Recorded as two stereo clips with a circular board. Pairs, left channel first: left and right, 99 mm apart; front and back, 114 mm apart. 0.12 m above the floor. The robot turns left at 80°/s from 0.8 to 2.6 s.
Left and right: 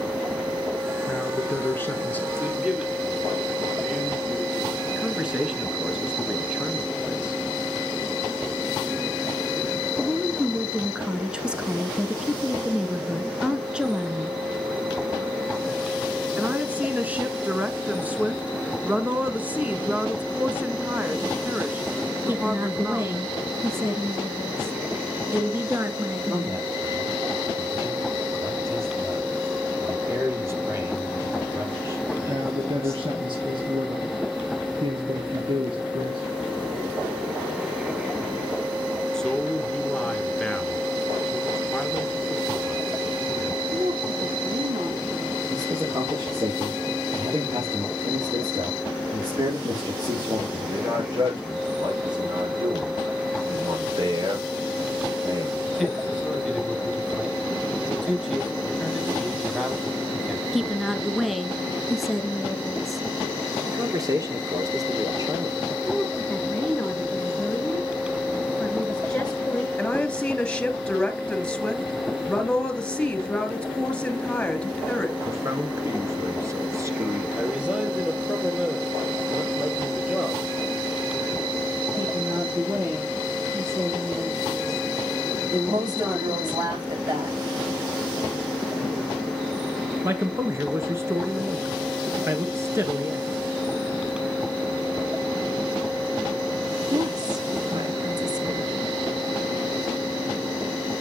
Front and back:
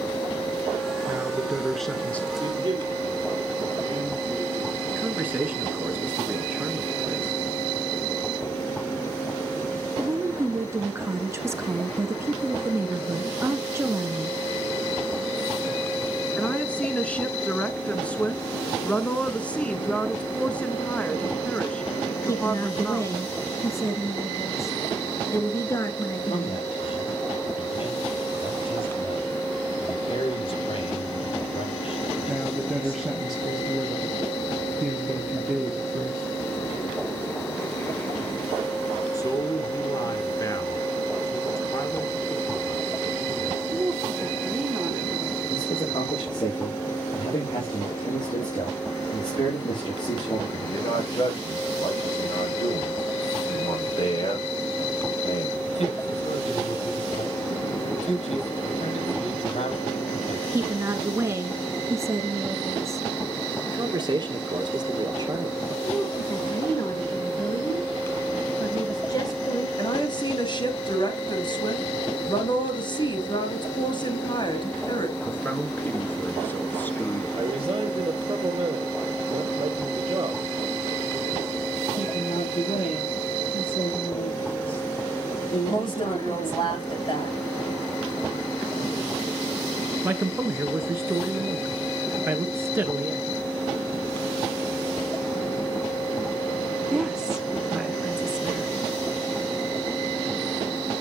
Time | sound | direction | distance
1.1 | a man speaking | 145° left | 1.5 m
2.4 | a man speaking | 155° right | 2 m
4.9 | a man speaking | 150° right | 1.5 m
10.0 | a woman speaking | 160° right | 1.4 m
16.4 | a woman speaking | 55° right | 1.1 m
22.3 | a woman speaking | 40° right | 1.9 m
26.3 | a man speaking | 30° right | 3.5 m
32.3 | a man speaking | 95° right | 2.5 m
39.1 | a man speaking | 10° left | 1.6 m
43.7 | a woman speaking | 100° right | 4.5 m
45.5 | a man speaking | 40° right | 4 m
50.6 | a man speaking | 50° right | 7 m
55.7 | a man speaking | 5° right | 5 m
60.5 | a woman speaking | straight behind | 1.1 m
63.7 | a man speaking | 135° right | 2.5 m
65.8 | a woman speaking | 20° left | 1.7 m
69.8 | a woman speaking | 15° left | 2 m
75.2 | a man speaking | 60° right | 1.9 m
77.3 | a man speaking | 160° right | 2 m
81.9 | a woman speaking | 30° right | 4 m
85.7 | a woman speaking | 50° right | 8.5 m
90.0 | a man speaking | 130° right | 1.5 m
96.9 | a woman speaking | 100° right | 2 m